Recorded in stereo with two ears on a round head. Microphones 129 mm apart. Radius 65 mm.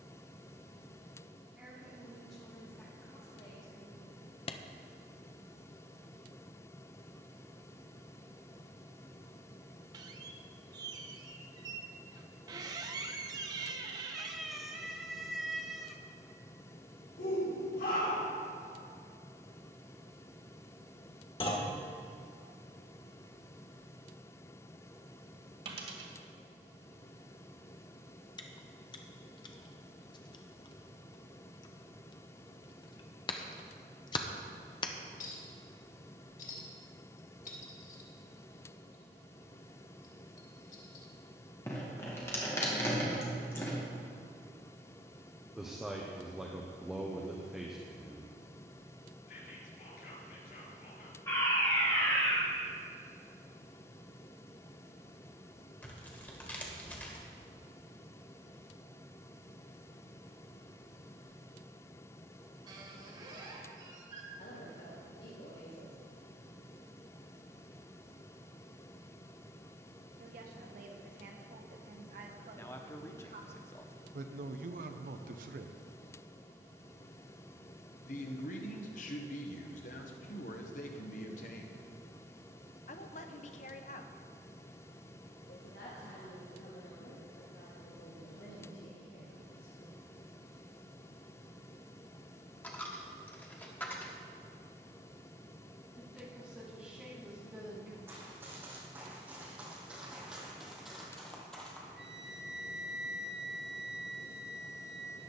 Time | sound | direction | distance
1.6 | a woman speaking | 10° right (ahead or behind) | 4 m
4.5 | a clap | 40° left (ahead or behind) | 0.6 m
9.9 | a squeak | 25° right (ahead or behind) | 0.8 m
14.1 | a cat meowing | centre (ahead or behind) | 0.9 m
17.2 | a shout | 70° left (ahead or behind) | 4.5 m
21.4 | a clunk | 35° left (ahead or behind) | 1.6 m
25.6 | a dropped coin | 45° right (ahead or behind) | 2.0 m
28.4 | chewing | 30° left (ahead or behind) | 0.8 m
35.2 | a clink | 55° left (ahead or behind) | 2.0 m
41.7 | dripping | 20° left (ahead or behind) | 2.0 m
45.6 | a man speaking | 5° right (ahead or behind) | 0.9 m
49.3 | whispering | 60° left (ahead or behind) | 3 m
51.3 | a fire alarm | 20° left (ahead or behind) | 5 m
55.8 | tearing paper | 10° left (ahead or behind) | 1.6 m
62.7 | a squeak | 30° right (ahead or behind) | 2.5 m
64.4 | a woman speaking | 60° left (ahead or behind) | 2.5 m
70.2 | a woman speaking | 60° right (ahead or behind) | 1.7 m
72.5 | a man speaking | 15° left (ahead or behind) | 0.9 m
74.1 | a man speaking | 65° right (ahead or behind) | 0.8 m
78.0 | a man speaking | 60° left (ahead or behind) | 1.4 m
82.9 | a woman speaking | 50° left (ahead or behind) | 0.8 m
85.5 | a woman speaking | 70° left (ahead or behind) | 2.5 m
88.4 | a woman speaking | 55° left (ahead or behind) | 4 m
92.6 | a dropped coin | 15° left (ahead or behind) | 1.3 m
96.0 | a woman speaking | 5° right (ahead or behind) | 3 m
98.1 | running footsteps | 15° right (ahead or behind) | 3.5 m
102.0 | a flute | 5° right (ahead or behind) | 0.7 m